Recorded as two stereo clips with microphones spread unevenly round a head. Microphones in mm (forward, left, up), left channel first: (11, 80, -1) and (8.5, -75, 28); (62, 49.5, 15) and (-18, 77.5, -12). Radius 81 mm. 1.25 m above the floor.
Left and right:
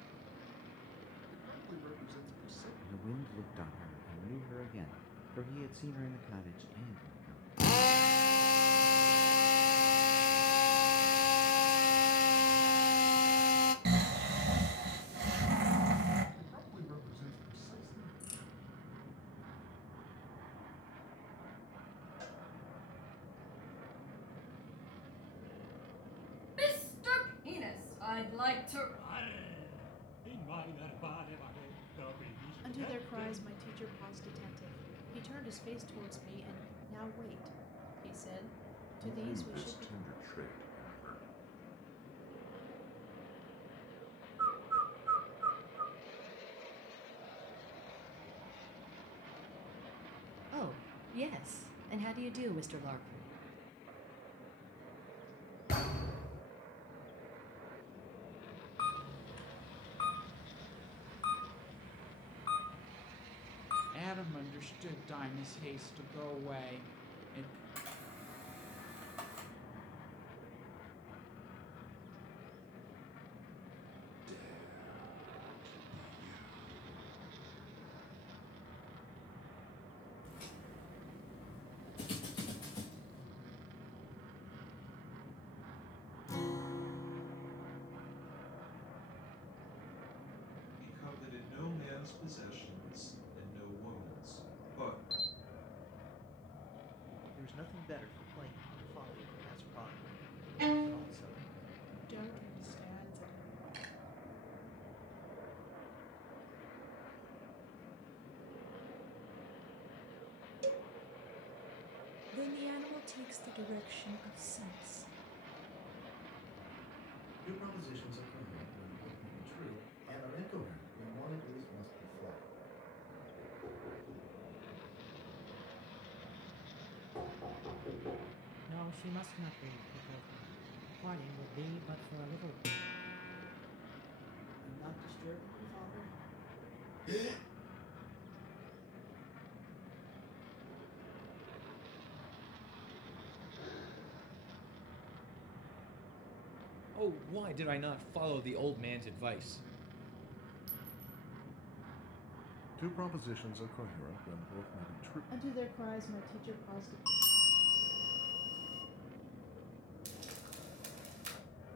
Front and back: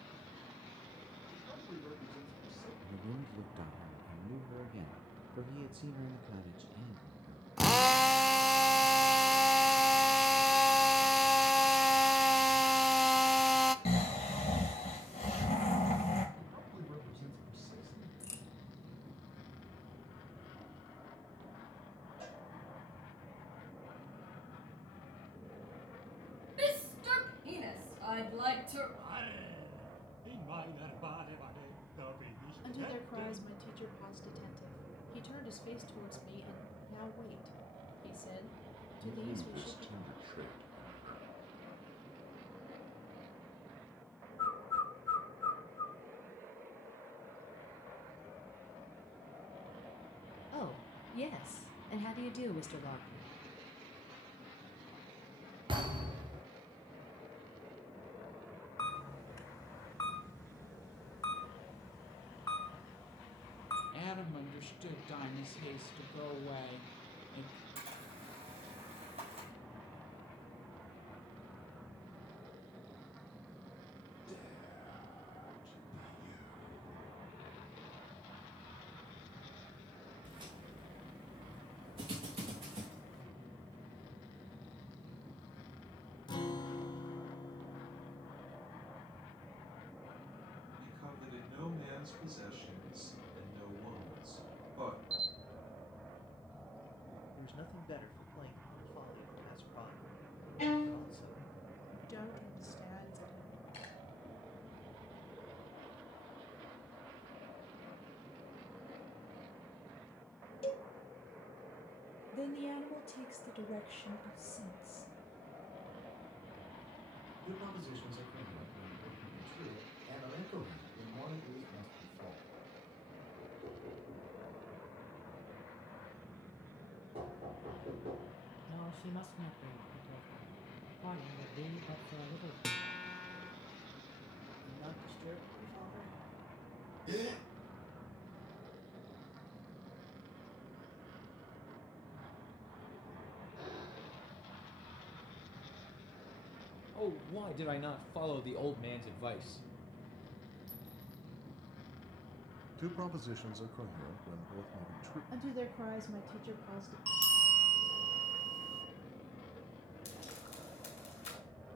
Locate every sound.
1.3 s a man speaking: 115° right, 1.9 m; by 2.7 s 75° right, 1.3 m
2.8 s a man speaking: 170° left, 0.5 m
7.6 s a drill: 55° left, 0.7 m
13.8 s snoring: 65° right, 1.2 m
16.4 s a man speaking: 175° right, 5.5 m
18.2 s a crack: 20° left, 1.2 m
22.2 s a cowbell: 160° right, 4 m
26.6 s a shout: 175° right, 3 m
29.0 s singing: 145° left, 0.7 m
32.6 s a woman speaking: straight ahead, 1.4 m
39.0 s a man speaking: 160° left, 1.6 m
44.4 s a bird: 35° right, 0.6 m
50.5 s a woman speaking: 45° right, 1.1 m
55.7 s a thud: 135° left, 5 m
58.8 s a camera shutter: 25° left, 2.5 m
63.9 s a woman speaking: straight ahead, 1.3 m
67.5 s a camera shutter: 175° right, 5.5 m
74.3 s whispering: 85° right, 1.1 m
80.2 s footsteps: 135° left, 5 m; by 83.2 s 165° left, 4 m
86.3 s a guitar: 25° left, 0.8 m
90.8 s a man speaking: 140° left, 3 m
95.1 s a camera shutter: straight behind, 1.2 m
97.4 s a man speaking: 10° left, 0.9 m
100.6 s a violin: 60° right, 1.3 m
101.9 s a woman speaking: 35° left, 1.7 m
103.7 s cutlery clinking: 55° right, 2.5 m
110.6 s a cowbell: 70° right, 0.7 m
112.3 s a woman speaking: 70° right, 1.1 m
117.5 s a man speaking: 145° left, 4.5 m
123.4 s knocking: 175° right, 3.5 m
128.7 s a man speaking: 55° right, 0.6 m
132.6 s a guitar: 50° left, 1.2 m
134.6 s a man speaking: 160° left, 3 m
137.1 s a gasp: 150° left, 4 m
143.6 s breathing: 120° left, 1.4 m
146.9 s a man speaking: 70° right, 0.7 m
150.7 s a clink: 100° right, 0.9 m
152.8 s a man speaking: 155° left, 0.8 m
155.3 s a woman speaking: 145° left, 0.8 m
157.1 s a bell: 170° left, 2.5 m
160.1 s frying: 45° right, 2.5 m